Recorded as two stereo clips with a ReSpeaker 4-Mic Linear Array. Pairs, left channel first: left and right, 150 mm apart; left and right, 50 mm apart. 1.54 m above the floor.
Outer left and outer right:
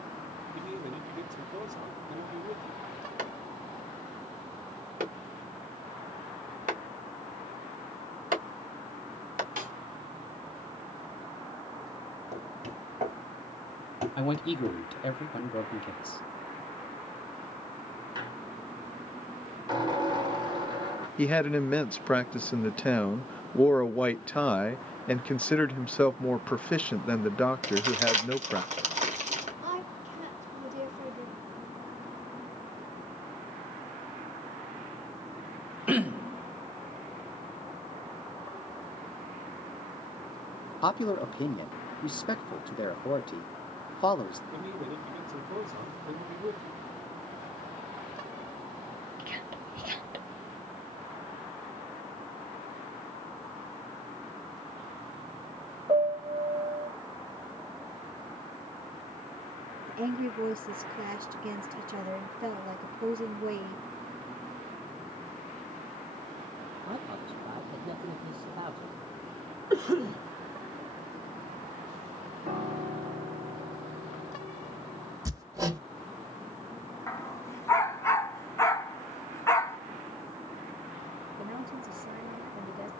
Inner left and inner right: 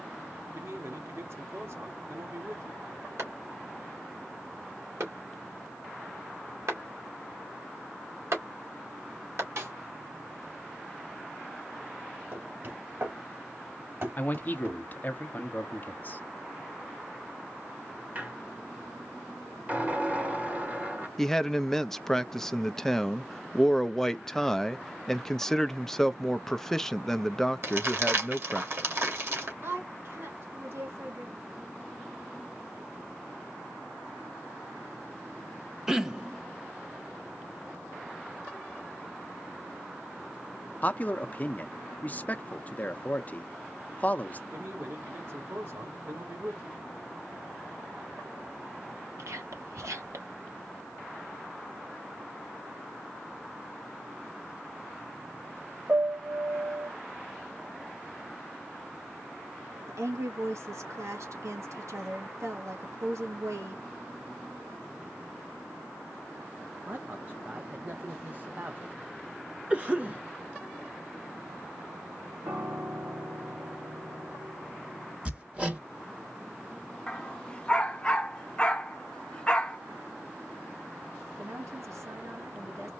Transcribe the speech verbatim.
Maybe we need to get some clothes on, then we'll be with you. I went eagerly to every unbroken case. He had an immense practice in the town, wore a white tie, and considered himself more proficient than the doctor who had no practice. Popular opinion, respectful to their authority, follows. When you will, if you get some clothes on, then we'll be with you. You can't, you can't. The angry voices clashed against each other and fell like opposing waves. My father's pride had nothing amiss about it. The mountains of Sinai and the desert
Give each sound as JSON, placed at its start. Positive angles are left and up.
{"t": 0.5, "sound": "a man speaking", "side_deg": -60, "distance_m": 1.4}
{"t": 3.2, "sound": "a clap", "side_deg": -70, "distance_m": 2.5}
{"t": 9.6, "sound": "a snare drum", "side_deg": -70, "distance_m": 3.5}
{"t": 12.3, "sound": "knocking", "side_deg": -55, "distance_m": 3.0}
{"t": 14.2, "sound": "a man speaking", "side_deg": 40, "distance_m": 1.1}
{"t": 18.1, "sound": "a squeak", "side_deg": -30, "distance_m": 1.7}
{"t": 21.2, "sound": "a man speaking", "side_deg": 10, "distance_m": 0.5}
{"t": 27.6, "sound": "crumpling", "side_deg": -55, "distance_m": 2.5}
{"t": 29.6, "sound": "a woman speaking", "side_deg": -55, "distance_m": 2.0}
{"t": 35.9, "sound": "throat clearing", "side_deg": -10, "distance_m": 0.8}
{"t": 40.8, "sound": "a man speaking", "side_deg": 35, "distance_m": 0.8}
{"t": 44.5, "sound": "a man speaking", "side_deg": -60, "distance_m": 2.0}
{"t": 49.2, "sound": "whispering", "side_deg": -85, "distance_m": 1.9}
{"t": 55.9, "sound": "a piano", "side_deg": -55, "distance_m": 2.5}
{"t": 59.9, "sound": "a woman speaking", "side_deg": -80, "distance_m": 1.4}
{"t": 66.8, "sound": "a man speaking", "side_deg": -35, "distance_m": 0.8}
{"t": 69.7, "sound": "a cough", "side_deg": -25, "distance_m": 0.8}
{"t": 72.5, "sound": "a piano", "side_deg": -80, "distance_m": 1.9}
{"t": 75.2, "sound": "hammering", "side_deg": -25, "distance_m": 1.8}
{"t": 77.1, "sound": "a dog barking", "side_deg": 20, "distance_m": 0.9}
{"t": 81.4, "sound": "a woman speaking", "side_deg": -80, "distance_m": 2.5}